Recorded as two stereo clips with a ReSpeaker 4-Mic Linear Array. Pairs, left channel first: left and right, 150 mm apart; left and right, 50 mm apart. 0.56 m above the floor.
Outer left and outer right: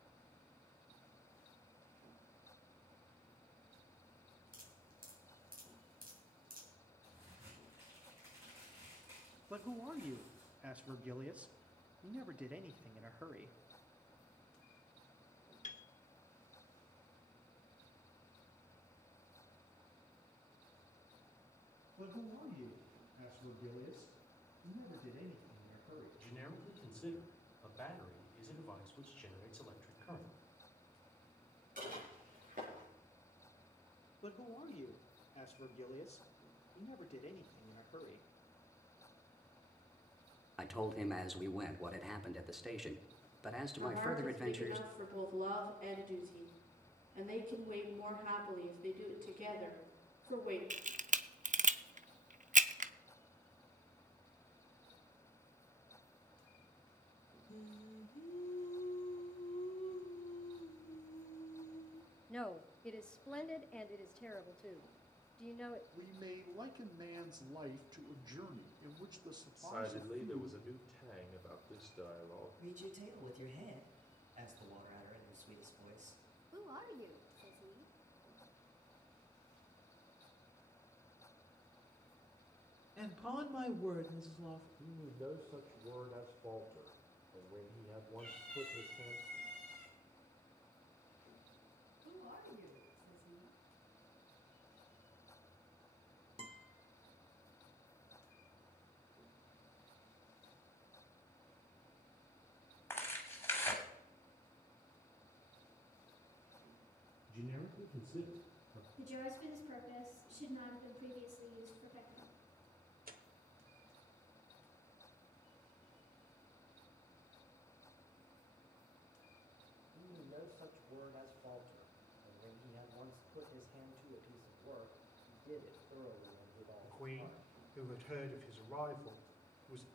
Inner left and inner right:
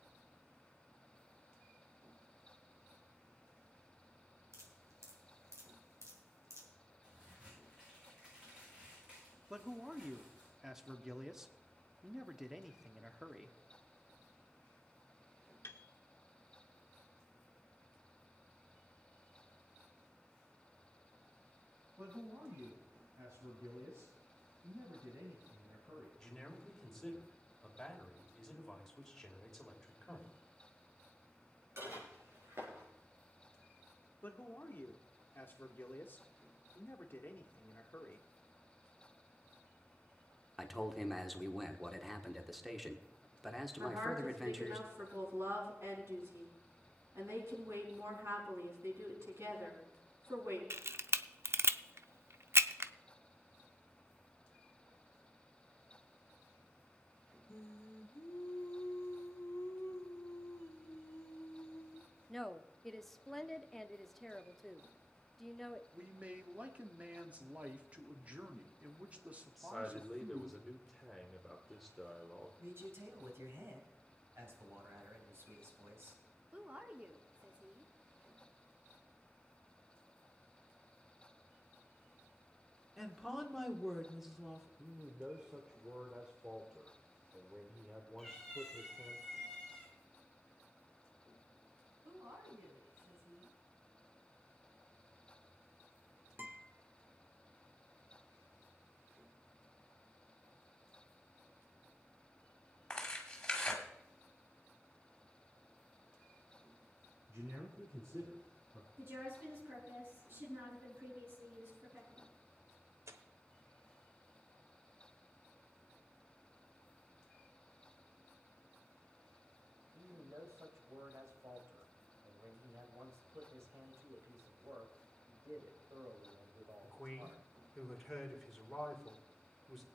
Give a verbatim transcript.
"But who are you?" asked Virgilius. He never did anything in a hurry. "But who are you?" asked Virgilius. He never did anything in a hurry. Generically considered, a battery is a device which generates electric current. "But who are you?" asked Virgilius. He never did anything in a hurry. I told him as we went what had happened at the station, but as to my, my further adventures... My heart is big enough for both love and duty, and they can wait more happily if they do it together. So wait. No, it is splendid and it is terrible too. Do you know it? We may liken man's life to a journey in which the supplies Decidedly, there was a new tang about this dialogue. "Read your table with your head," asked the water otter in his sweetest voice. "Who are you?" says he. "And upon my word, Missus Lawford, he knew no such word as falter, and when he had once put his hand..." "Who are you?" says he. Generically considered, the jars for this purpose should not have been previously used for pecking. He knew no such word as falter, and when he had once put his hand to a piece of work, he did it thoroughly and with all his heart. The queen, who had heard of his arrival, was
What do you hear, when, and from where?
4.5 s dripping: 75° right (ahead or behind), 3.5 m
7.0 s a crack: 20° right (ahead or behind), 9 m
9.5 s a man speaking: 10° right (ahead or behind), 1.0 m
15.6 s a piano: 55° left (ahead or behind), 0.8 m
22.0 s a man speaking: 75° right (ahead or behind), 3.5 m
26.2 s a man speaking: 10° left (ahead or behind), 2.5 m
31.8 s dishes clattering: 60° right (ahead or behind), 6.5 m
34.2 s a man speaking: 45° left (ahead or behind), 1.4 m
40.6 s a man speaking: centre (ahead or behind), 1.5 m
43.8 s a woman speaking: 65° right (ahead or behind), 5.5 m
50.7 s a camera shutter: 60° right (ahead or behind), 0.5 m
57.5 s singing: 50° left (ahead or behind), 1.3 m
62.3 s a woman speaking: 5° left (ahead or behind), 0.7 m
65.9 s a man speaking: 30° right (ahead or behind), 1.2 m
69.6 s a man speaking: centre (ahead or behind), 1.3 m
72.6 s a man speaking: 55° right (ahead or behind), 3.5 m
76.5 s a woman speaking: 25° right (ahead or behind), 1.2 m
83.0 s a woman speaking: 5° right (ahead or behind), 1.7 m
84.8 s a man speaking: 15° right (ahead or behind), 1.5 m
88.2 s a cat meowing: centre (ahead or behind), 8 m
92.0 s a woman speaking: 80° right, 4.5 m
96.4 s a guitar: 45° right (ahead or behind), 1.7 m
102.9 s tearing paper: 15° left (ahead or behind), 2.5 m
107.3 s a man speaking: 75° right (ahead or behind), 4.5 m
109.0 s a woman speaking: 50° right (ahead or behind), 6 m
113.1 s tearing paper: 75° right (ahead or behind), 1.1 m
119.9 s a man speaking: 70° right (ahead or behind), 2.5 m
126.8 s a man speaking: centre (ahead or behind), 1.9 m